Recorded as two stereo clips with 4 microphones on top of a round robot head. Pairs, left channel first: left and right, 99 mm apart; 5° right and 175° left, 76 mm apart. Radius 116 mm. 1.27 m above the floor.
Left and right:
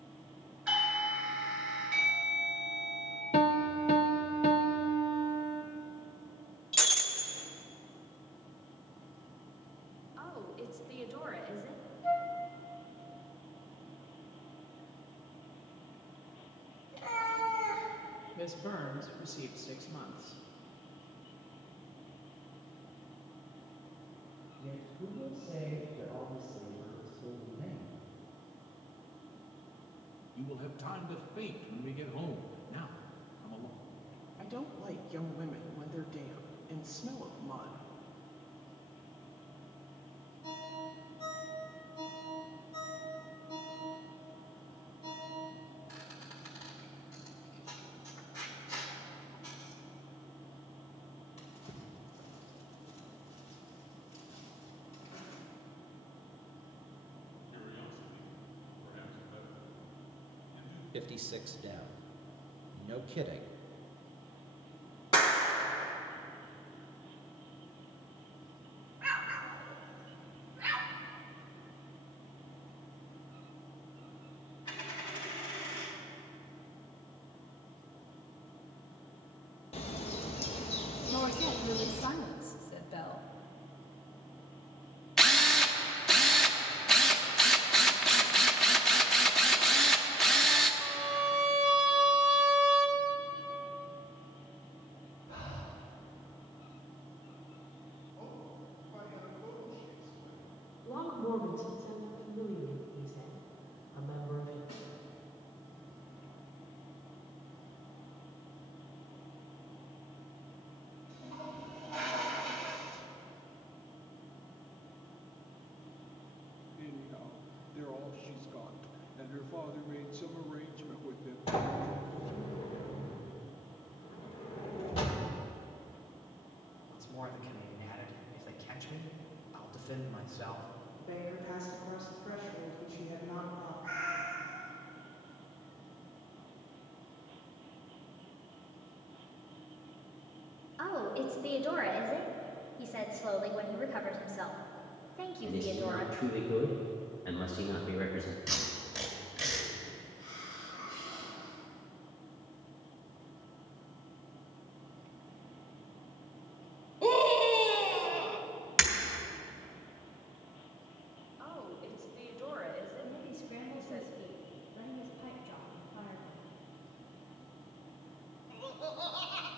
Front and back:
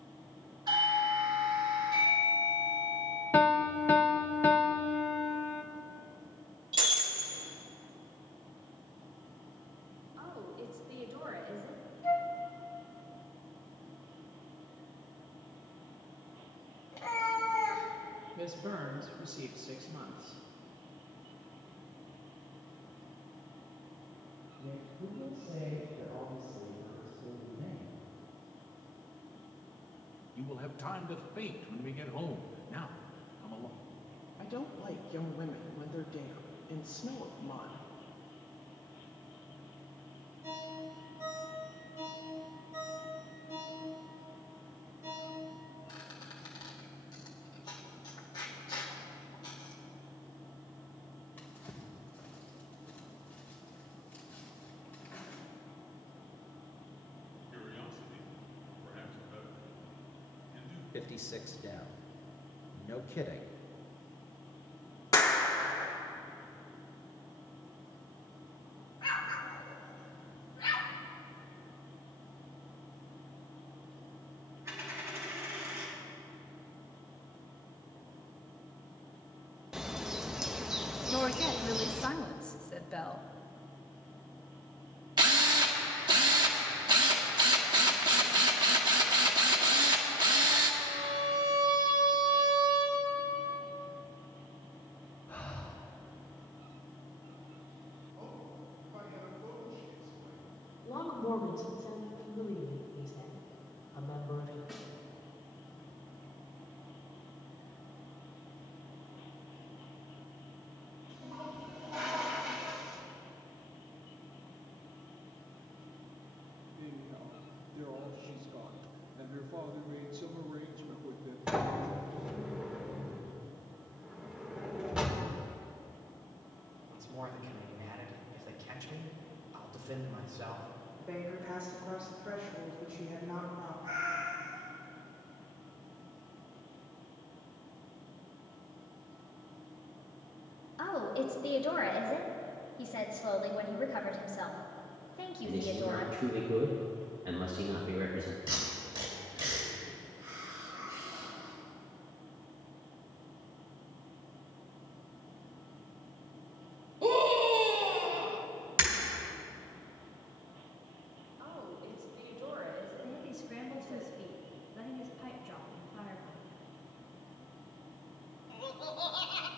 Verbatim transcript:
Miss Burns received six months. Yet who will say that all the savor is still remain? You will have time to faint when we get home. Now, come along. I don't like young women when they're damp and smell of mud. fifty-six down. No kidding. Nor again Lily's silence, said Belle. Locke Morgan's would sound familiar, he said. A member of it. Anyhow, they're all she's got, and her father made some arrangement with them. Once more the Canadian added, if they catch me, I'll defend myself. Baker passed across the threshold which he had not crossed. Oh, it's Theodora, is it? He said slowly when he recovered himself. Thank you, and Theodora. Is he not truly good? And must he not be represented? Scrambled to his feet, letting his pipe drop entirely.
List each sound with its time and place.
0.7 s a doorbell: 175° right, 3.5 m
3.3 s a piano: 55° left, 0.5 m
6.7 s breaking glass: 175° left, 0.6 m
10.2 s a woman speaking: straight behind, 1.6 m
12.0 s a flute: 50° left, 1.4 m
16.9 s a cat meowing: 40° left, 1.3 m
18.4 s a woman speaking: 150° left, 0.9 m
24.6 s a woman speaking: 170° right, 4 m
30.4 s a man speaking: 60° left, 1.0 m
34.4 s a woman speaking: 5° left, 0.9 m
40.4 s a ringtone: 125° left, 3.5 m
45.9 s a squeak: 20° left, 1.6 m
51.4 s a drawer: 60° left, 2 m
57.5 s a man speaking: 95° left, 4.5 m
60.9 s a man speaking: 60° right, 0.6 m
65.1 s a clap: 40° left, 2 m
69.0 s an explosion: 20° right, 1.0 m
74.7 s a dropped coin: 125° left, 3.5 m
79.7 s a bird: 95° left, 0.8 m
81.1 s a woman speaking: 75° left, 1.0 m
85.2 s a drill: 175° left, 1.3 m
90.8 s a violin: 175° right, 1.0 m
95.3 s breathing: 60° left, 4 m
98.2 s a man speaking: 140° left, 3.5 m
100.8 s a woman speaking: 25° left, 2.5 m
104.7 s a snare drum: 90° left, 3 m
111.1 s a toilet flushing: 155° left, 1.2 m
116.8 s a woman speaking: 165° left, 1.3 m
121.5 s a sliding door: 100° left, 2 m
126.9 s a man speaking: 145° left, 2.5 m
131.0 s a woman speaking: 105° left, 4 m
133.8 s a cat meowing: 155° left, 3.5 m
140.8 s a woman speaking: 15° left, 1.6 m
145.4 s a man speaking: 150° left, 1.3 m
148.5 s tape being pulled: 175° left, 3 m
150.2 s a hiss: 135° left, 3 m
157.0 s a scream: 170° left, 1.2 m
158.8 s breaking glass: straight behind, 2 m
161.4 s a woman speaking: 175° left, 3.5 m
163.0 s a woman speaking: 90° left, 4.5 m
168.5 s laughter: 20° left, 0.8 m